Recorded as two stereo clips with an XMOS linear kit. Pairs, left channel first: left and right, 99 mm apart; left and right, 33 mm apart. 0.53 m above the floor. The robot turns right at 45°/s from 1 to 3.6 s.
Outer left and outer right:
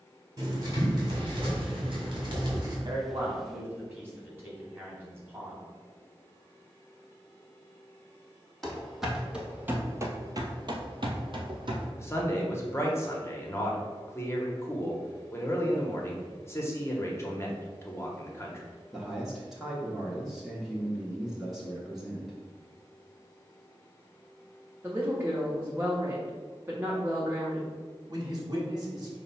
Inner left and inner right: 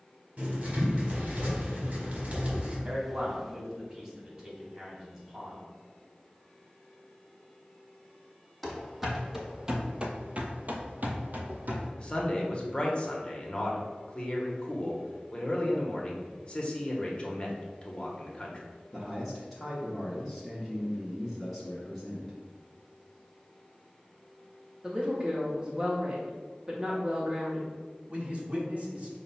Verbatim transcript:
Very well. Give him the piece that had taken Harrington's pawn. Sunday was a bright Sunday in autumn, clear and cool, when early in the morning, Sissy and Rachel met to walk in the country. The highest type of artists and human beings thus represented. The little girl was well-read, but not well-grounded. With his witnesses,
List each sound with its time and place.
0.4 s writing: 40° right (ahead or behind), 1.6 m; by 2.8 s 45° right (ahead or behind), 1.6 m
2.9 s a man speaking: 50° right (ahead or behind), 1.9 m; by 5.6 s 20° right (ahead or behind), 1.9 m
8.6 s running footsteps: centre (ahead or behind), 1.1 m; by 11.9 s 55° right (ahead or behind), 1.1 m
12.0 s a man speaking: 25° left (ahead or behind), 0.8 m
18.9 s a man speaking: centre (ahead or behind), 0.7 m
24.8 s a woman speaking: 20° right (ahead or behind), 0.7 m
28.1 s a man speaking: 40° right (ahead or behind), 1.3 m